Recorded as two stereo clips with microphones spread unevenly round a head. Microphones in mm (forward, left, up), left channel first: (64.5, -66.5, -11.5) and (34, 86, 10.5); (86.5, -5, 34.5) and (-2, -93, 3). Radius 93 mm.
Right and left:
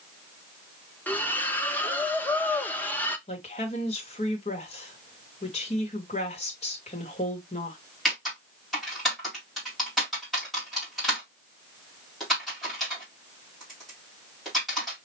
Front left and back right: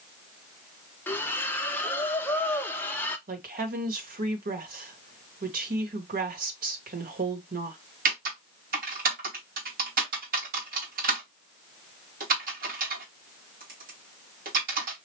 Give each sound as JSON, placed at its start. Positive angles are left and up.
{"t": 1.1, "sound": "a splash", "azimuth_deg": 5, "distance_m": 0.6}
{"t": 3.3, "sound": "a woman speaking", "azimuth_deg": -140, "distance_m": 1.6}
{"t": 8.1, "sound": "typing on a keyboard", "azimuth_deg": -170, "distance_m": 2.0}